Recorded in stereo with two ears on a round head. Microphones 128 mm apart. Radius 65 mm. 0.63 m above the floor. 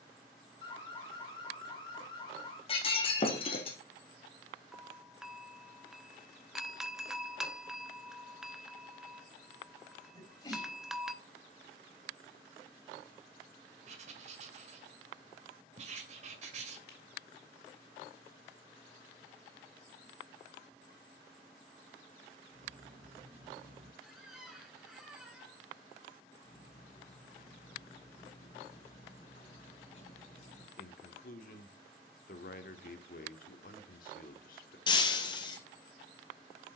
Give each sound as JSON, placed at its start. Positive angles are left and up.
{"t": 0.6, "sound": "an alarm", "side_deg": 35, "distance_m": 2.5}
{"t": 2.7, "sound": "breaking glass", "side_deg": 40, "distance_m": 2.0}
{"t": 4.7, "sound": "a doorbell", "side_deg": -5, "distance_m": 0.9}
{"t": 10.1, "sound": "a sneeze", "side_deg": 25, "distance_m": 3.5}
{"t": 13.9, "sound": "writing", "side_deg": -45, "distance_m": 1.9}
{"t": 16.9, "sound": "a finger snap", "side_deg": 75, "distance_m": 2.5}
{"t": 22.5, "sound": "cutlery clinking", "side_deg": -45, "distance_m": 2.5}
{"t": 24.0, "sound": "a squeak", "side_deg": -5, "distance_m": 2.5}
{"t": 26.4, "sound": "cutlery clinking", "side_deg": 45, "distance_m": 3.5}
{"t": 30.8, "sound": "a man speaking", "side_deg": 60, "distance_m": 1.4}
{"t": 34.9, "sound": "breaking glass", "side_deg": 30, "distance_m": 2.5}